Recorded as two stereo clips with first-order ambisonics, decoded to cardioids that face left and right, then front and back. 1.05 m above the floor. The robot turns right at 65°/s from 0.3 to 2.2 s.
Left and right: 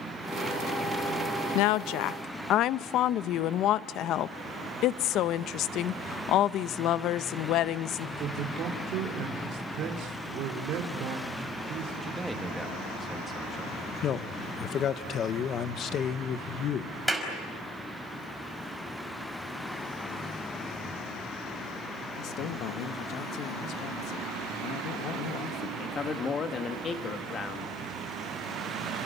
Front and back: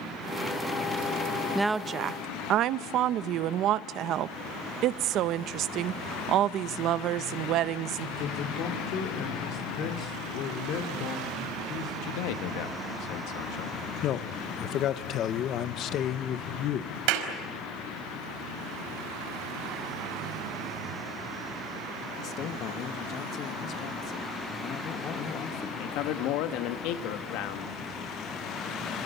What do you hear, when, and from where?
1.6 s a woman speaking: 95° left, 0.6 m; by 8.1 s 135° left, 0.6 m
8.2 s a man speaking: 45° right, 2.5 m
12.0 s a man speaking: 5° right, 1.4 m
14.0 s a man speaking: 40° left, 1.0 m
17.1 s a clap: straight behind, 5 m
22.1 s a man speaking: 50° left, 1.6 m
25.8 s a man speaking: 25° left, 1.5 m